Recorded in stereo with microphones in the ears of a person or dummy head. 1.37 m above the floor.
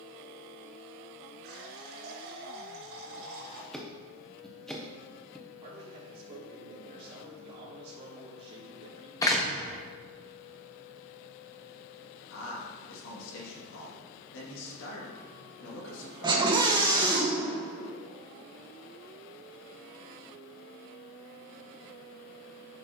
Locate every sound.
1.4 s a running tap: 80° right, 3.5 m
3.7 s ticking: centre (ahead or behind), 0.7 m
5.6 s a man speaking: 35° right (ahead or behind), 3 m
9.2 s a door slam: 15° left (ahead or behind), 0.9 m
12.3 s a man speaking: 75° left (ahead or behind), 2 m
16.2 s a scream: 20° right (ahead or behind), 1.1 m